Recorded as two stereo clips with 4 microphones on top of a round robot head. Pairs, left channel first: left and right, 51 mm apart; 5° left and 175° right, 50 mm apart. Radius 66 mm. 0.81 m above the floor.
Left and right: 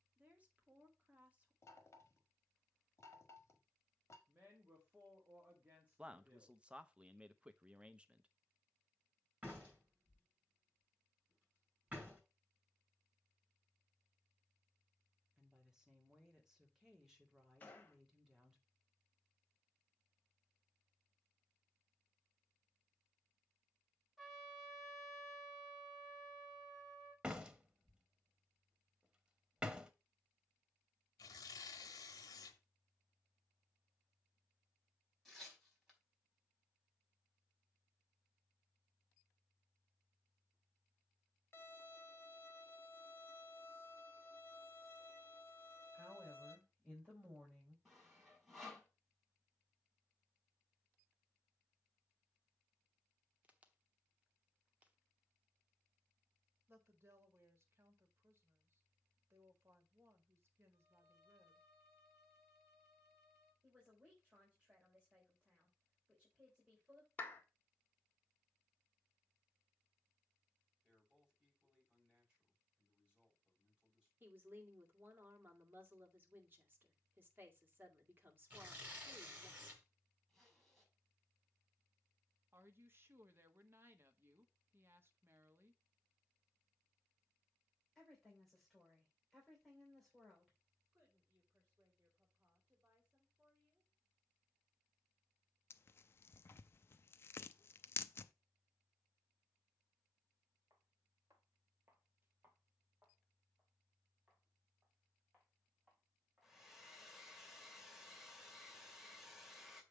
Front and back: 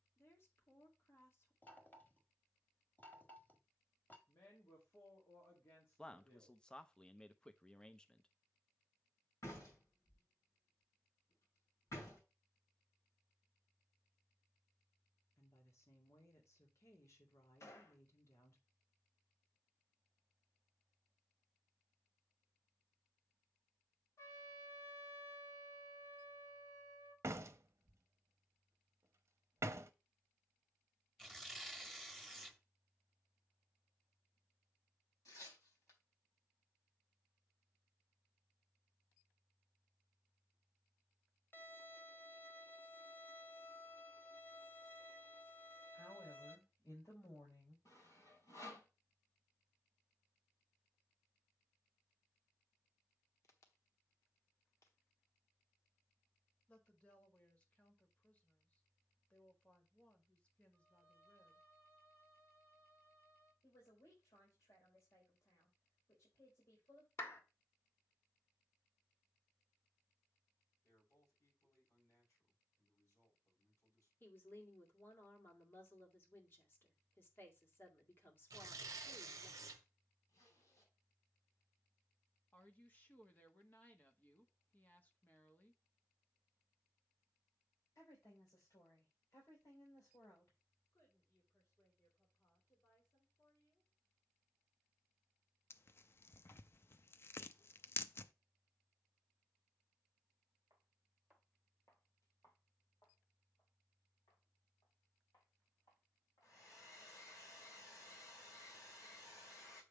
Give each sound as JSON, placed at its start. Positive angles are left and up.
{"t": 0.2, "sound": "a woman speaking", "azimuth_deg": -30, "distance_m": 2.0}
{"t": 1.6, "sound": "knocking", "azimuth_deg": 60, "distance_m": 1.6}
{"t": 4.3, "sound": "a man speaking", "azimuth_deg": -25, "distance_m": 2.0}
{"t": 6.0, "sound": "a man speaking", "azimuth_deg": -50, "distance_m": 0.6}
{"t": 9.4, "sound": "a door slam", "azimuth_deg": -25, "distance_m": 6.5}
{"t": 15.4, "sound": "a woman speaking", "azimuth_deg": -10, "distance_m": 2.5}
{"t": 17.6, "sound": "a gunshot", "azimuth_deg": 30, "distance_m": 1.1}
{"t": 24.2, "sound": "a trumpet", "azimuth_deg": 0, "distance_m": 2.5}
{"t": 27.2, "sound": "a door slam", "azimuth_deg": -160, "distance_m": 0.9}
{"t": 31.2, "sound": "tearing paper", "azimuth_deg": 90, "distance_m": 1.3}
{"t": 35.2, "sound": "tearing paper", "azimuth_deg": 0, "distance_m": 4.0}
{"t": 41.5, "sound": "a violin", "azimuth_deg": 50, "distance_m": 1.4}
{"t": 45.9, "sound": "a woman speaking", "azimuth_deg": -30, "distance_m": 4.5}
{"t": 47.9, "sound": "sawing", "azimuth_deg": -5, "distance_m": 6.5}
{"t": 53.4, "sound": "a crack", "azimuth_deg": -25, "distance_m": 1.1}
{"t": 56.7, "sound": "a woman speaking", "azimuth_deg": -60, "distance_m": 2.0}
{"t": 60.7, "sound": "a violin", "azimuth_deg": 5, "distance_m": 2.5}
{"t": 63.6, "sound": "a man speaking", "azimuth_deg": -20, "distance_m": 3.5}
{"t": 67.2, "sound": "a clap", "azimuth_deg": 35, "distance_m": 1.8}
{"t": 70.8, "sound": "a man speaking", "azimuth_deg": -15, "distance_m": 5.5}
{"t": 74.2, "sound": "a woman speaking", "azimuth_deg": -40, "distance_m": 2.0}
{"t": 78.5, "sound": "tearing paper", "azimuth_deg": -160, "distance_m": 0.7}
{"t": 80.3, "sound": "a zipper", "azimuth_deg": 0, "distance_m": 4.5}
{"t": 82.5, "sound": "a woman speaking", "azimuth_deg": -50, "distance_m": 1.2}
{"t": 88.0, "sound": "a woman speaking", "azimuth_deg": 0, "distance_m": 3.5}
{"t": 90.9, "sound": "a woman speaking", "azimuth_deg": -30, "distance_m": 3.0}
{"t": 95.7, "sound": "tearing paper", "azimuth_deg": 45, "distance_m": 0.5}
{"t": 100.7, "sound": "footsteps", "azimuth_deg": -135, "distance_m": 1.0}
{"t": 106.4, "sound": "a hair dryer", "azimuth_deg": -5, "distance_m": 2.0}